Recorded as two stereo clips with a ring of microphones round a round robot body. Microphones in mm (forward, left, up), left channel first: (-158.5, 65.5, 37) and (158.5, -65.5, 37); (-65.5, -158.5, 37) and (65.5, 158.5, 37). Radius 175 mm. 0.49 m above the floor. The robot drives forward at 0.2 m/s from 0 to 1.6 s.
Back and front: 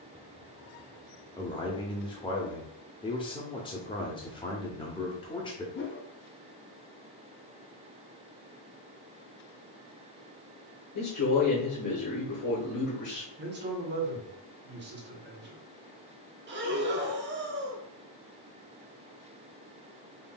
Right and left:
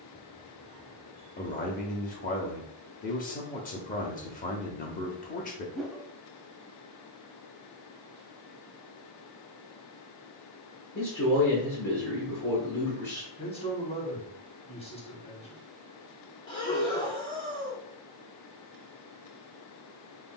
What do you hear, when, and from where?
1.4 s a man speaking: 135° right, 0.7 m; by 5.7 s 145° right, 0.7 m
5.8 s a whoosh: 160° left, 0.7 m
10.9 s a man speaking: 165° left, 1.4 m
13.4 s a man speaking: 55° right, 1.3 m
16.5 s breathing: 45° right, 0.9 m